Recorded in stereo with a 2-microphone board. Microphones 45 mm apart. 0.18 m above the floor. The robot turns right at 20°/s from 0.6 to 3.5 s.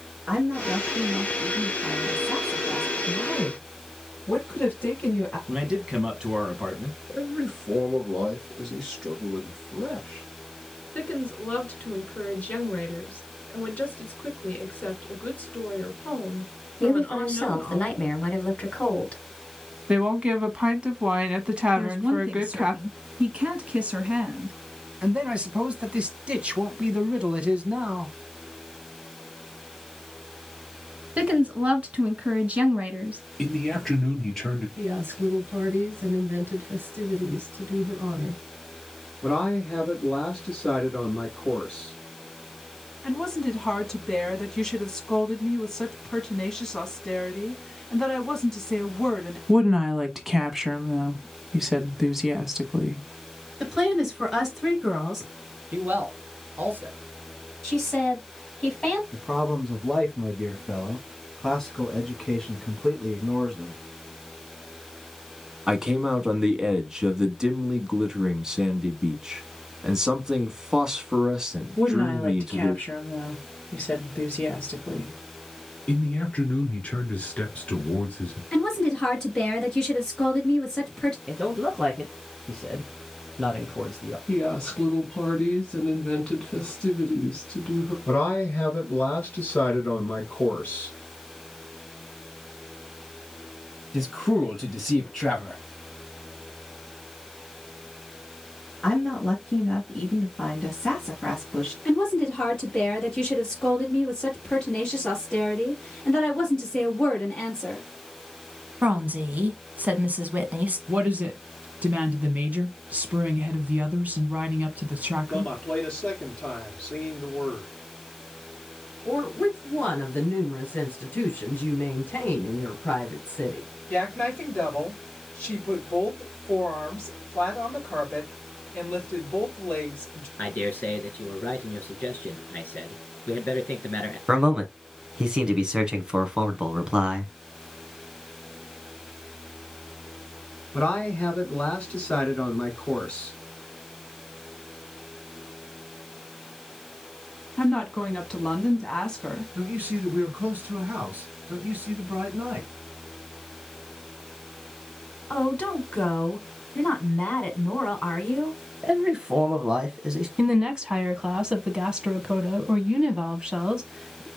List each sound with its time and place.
0.3 s a woman speaking: 40° right, 3 m; by 2.9 s 5° left, 3 m
3.1 s a woman speaking: 30° left (ahead or behind), 3 m; by 5.4 s 35° left (ahead or behind), 3 m
5.5 s a man speaking: 20° right (ahead or behind), 1.3 m
7.1 s a man speaking: 10° left (ahead or behind), 3.5 m
10.9 s a woman speaking: 35° left (ahead or behind), 2.5 m
16.8 s a woman speaking: 35° left (ahead or behind), 1.5 m
19.9 s a woman speaking: 20° right (ahead or behind), 1.1 m
21.8 s a woman speaking: 25° right (ahead or behind), 1.6 m
25.0 s a man speaking: 25° right (ahead or behind), 1.0 m
31.2 s a woman speaking: 30° right (ahead or behind), 1.6 m
33.4 s a man speaking: 5° left (ahead or behind), 3 m
34.8 s a woman speaking: 60° right (ahead or behind), 2.5 m
39.2 s a man speaking: 10° left (ahead or behind), 3 m
43.0 s a woman speaking: 15° left (ahead or behind), 1.3 m
49.5 s a woman speaking: 5° right (ahead or behind), 1.1 m
53.6 s a woman speaking: centre (ahead or behind), 3.5 m
55.7 s a man speaking: 45° right (ahead or behind), 1.4 m
57.6 s a woman speaking: 5° left (ahead or behind), 4 m
59.1 s a man speaking: 10° left (ahead or behind), 1.4 m
65.7 s a man speaking: 10° right (ahead or behind), 1.2 m
71.8 s a woman speaking: 25° left (ahead or behind), 3.5 m
75.9 s a man speaking: 30° left (ahead or behind), 2.5 m
78.5 s a woman speaking: 15° left (ahead or behind), 3 m
81.3 s a man speaking: centre (ahead or behind), 1.4 m
84.3 s a woman speaking: 20° left (ahead or behind), 1.4 m
88.1 s a man speaking: 35° left (ahead or behind), 3.5 m
93.9 s a man speaking: 5° left (ahead or behind), 4 m
98.8 s a woman speaking: 5° left (ahead or behind), 3 m
101.8 s a woman speaking: 20° left (ahead or behind), 3.5 m
108.8 s a woman speaking: 35° right (ahead or behind), 1.1 m
110.9 s a woman speaking: 35° right (ahead or behind), 1.1 m
115.3 s a man speaking: 25° left (ahead or behind), 3.5 m
119.0 s a woman speaking: 45° left (ahead or behind), 3 m
123.9 s a woman speaking: 25° left (ahead or behind), 3.5 m
130.4 s a man speaking: 45° left (ahead or behind), 3.5 m
134.3 s a man speaking: 15° right (ahead or behind), 1.2 m
140.7 s a man speaking: 30° left (ahead or behind), 2.5 m
147.6 s a woman speaking: 20° left (ahead or behind), 1.3 m
149.6 s a man speaking: 40° right (ahead or behind), 2.5 m
155.3 s a woman speaking: 35° left (ahead or behind), 1.7 m
158.8 s a man speaking: 15° right (ahead or behind), 1.0 m
160.4 s a woman speaking: 15° right (ahead or behind), 1.1 m